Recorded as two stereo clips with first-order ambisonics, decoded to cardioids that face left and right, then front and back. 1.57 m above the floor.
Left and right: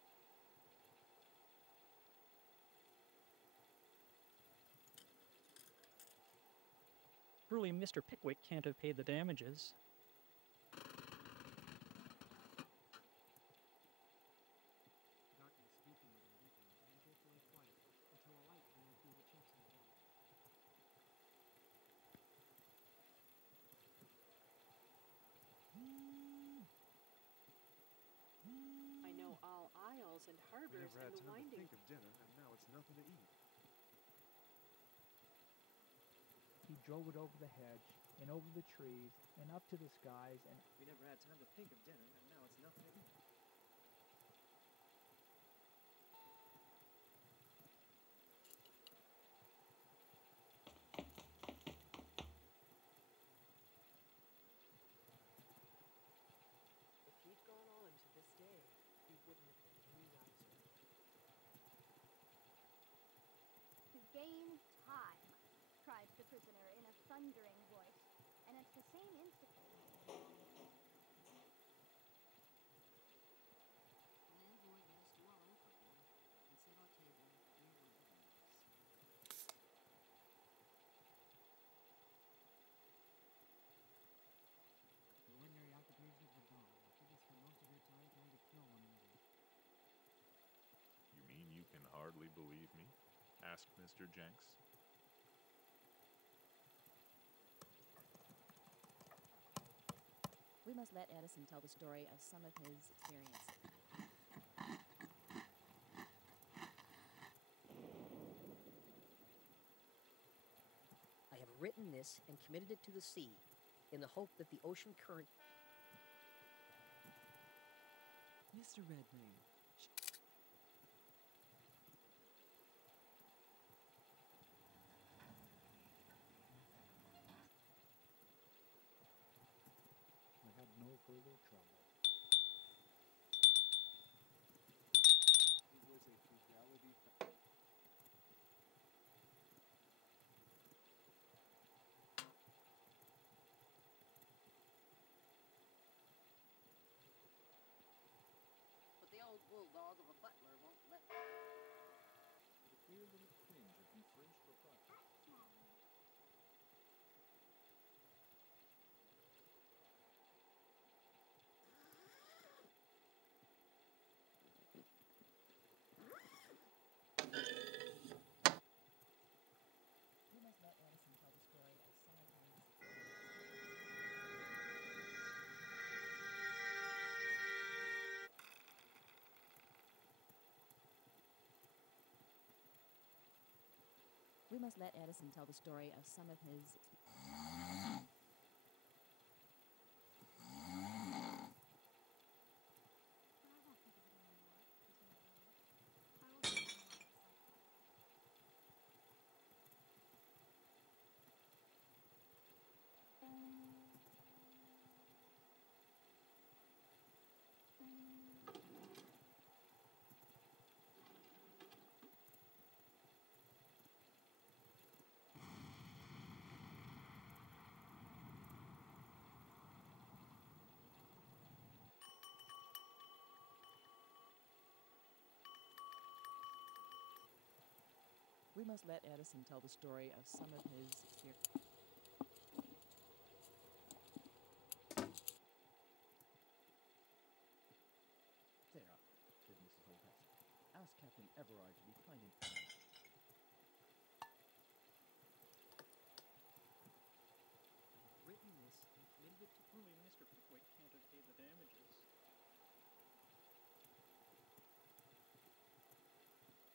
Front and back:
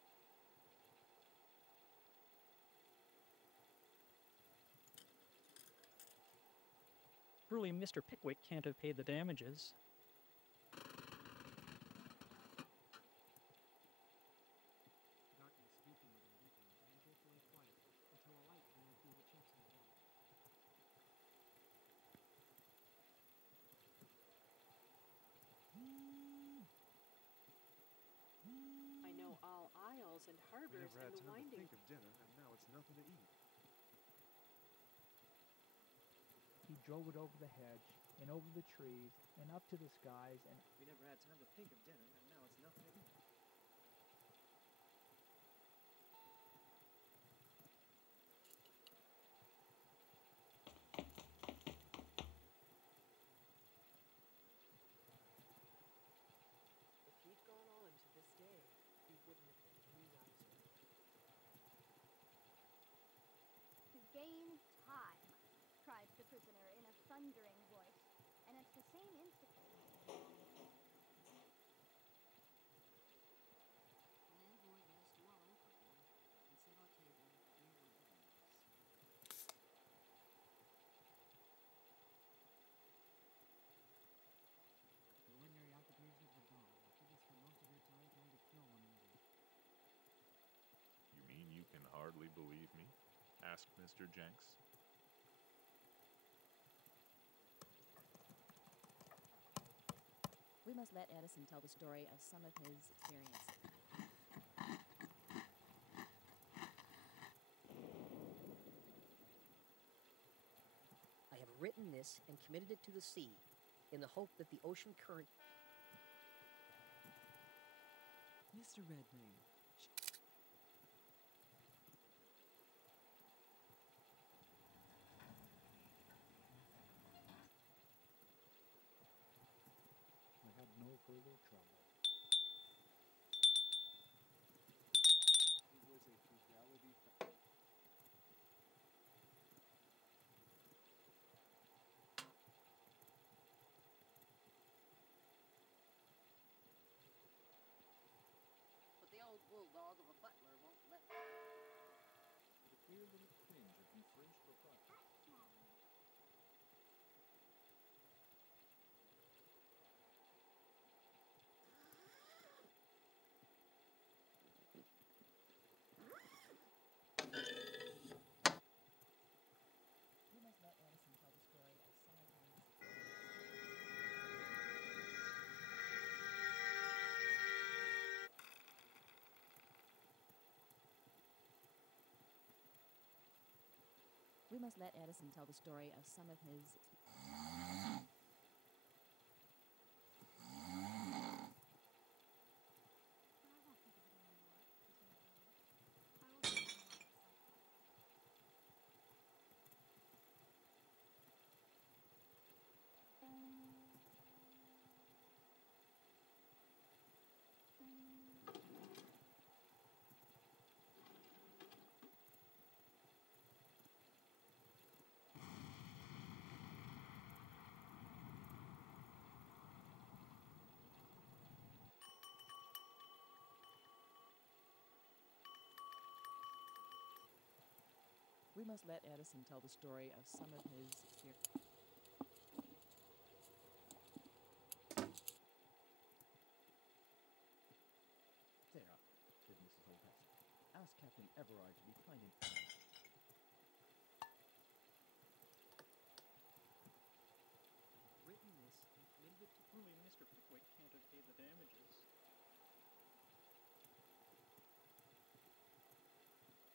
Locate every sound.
4.9 s a dropped coin: 35° left
7.5 s a man speaking: 65° right
10.7 s a rattle: 55° left
15.3 s a man speaking: 40° left
21.9 s a crack: 110° left
25.7 s a phone buzzing: 125° right
29.0 s a woman speaking: 55° right
30.7 s a man speaking: 60° left
36.7 s a man speaking: 50° left
40.8 s a man speaking: 95° left
46.1 s a guitar: 120° left
48.4 s keys jangling: 100° left
50.7 s running footsteps: 20° left; by 52.5 s 10° right
57.1 s a woman speaking: 125° left
63.9 s a woman speaking: 100° right
69.6 s a sliding door: 35° left
74.3 s a woman speaking: 105° left
79.2 s a pop: 50° right
85.3 s a man speaking: 115° left
91.1 s a man speaking: 170° left
97.6 s typing on a keyboard: 15° left
100.7 s a woman speaking: 40° right
102.6 s chewing: 20° right
107.6 s an explosion: 20° right
111.3 s a man speaking: 145° left
115.4 s a trumpet: 20° left
118.5 s a woman speaking: 90° right
120.0 s a camera shutter: 140° left
124.3 s a sliding door: 25° right
126.5 s breathing: 45° left
130.4 s a man speaking: 35° left
132.0 s a bell: 80° left
135.7 s a man speaking: 75° left
137.2 s hammering: 70° right
142.2 s a snare drum: 100° left
149.0 s a woman speaking: 105° left
151.1 s a bell: 95° left
152.6 s a man speaking: 20° left
154.9 s a child speaking: 105° left
161.6 s a zipper: 125° left
167.2 s a clunk: 80° right
170.3 s a woman speaking: 90° left
172.8 s a car horn: straight ahead
178.4 s a rattle: 30° right
184.5 s a woman speaking: 100° left
187.1 s snoring: 145° left
193.4 s a woman speaking: 110° left
196.4 s breaking glass: 175° right
203.2 s a violin: 95° left
208.3 s a drawer: 20° right
215.3 s an explosion: 15° left
222.0 s a doorbell: 50° left
228.6 s a woman speaking: 85° right
230.3 s scissors: 100° left
234.9 s a door slam: 140° left
238.7 s a man speaking: straight ahead
242.4 s breaking glass: 5° left
244.2 s dishes clattering: straight ahead
245.5 s crushing: 100° left
247.9 s a man speaking: 120° left
249.7 s a man speaking: 5° left